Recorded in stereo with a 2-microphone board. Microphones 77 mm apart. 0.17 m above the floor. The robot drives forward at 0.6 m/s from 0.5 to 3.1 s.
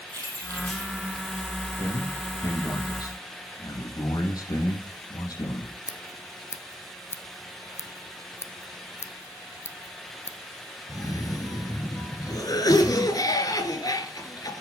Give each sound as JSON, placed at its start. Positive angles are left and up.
{"t": 0.1, "sound": "keys jangling", "side_deg": -50, "distance_m": 3.5}
{"t": 1.8, "sound": "a man speaking", "side_deg": 50, "distance_m": 6.0}
{"t": 5.9, "sound": "scissors", "side_deg": 35, "distance_m": 0.9}
{"t": 10.9, "sound": "a cough", "side_deg": 55, "distance_m": 2.0}